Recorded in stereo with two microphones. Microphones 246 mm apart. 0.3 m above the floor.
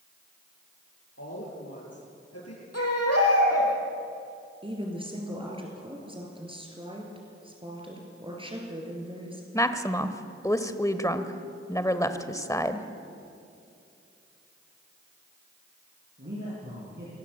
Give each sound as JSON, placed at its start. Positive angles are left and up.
{"t": 1.2, "sound": "a woman speaking", "side_deg": 75, "distance_m": 8.5}
{"t": 2.7, "sound": "a baby crying", "side_deg": 80, "distance_m": 4.5}
{"t": 4.6, "sound": "a woman speaking", "side_deg": -20, "distance_m": 4.5}
{"t": 9.5, "sound": "a woman speaking", "side_deg": 15, "distance_m": 1.0}
{"t": 16.2, "sound": "a man speaking", "side_deg": -45, "distance_m": 7.0}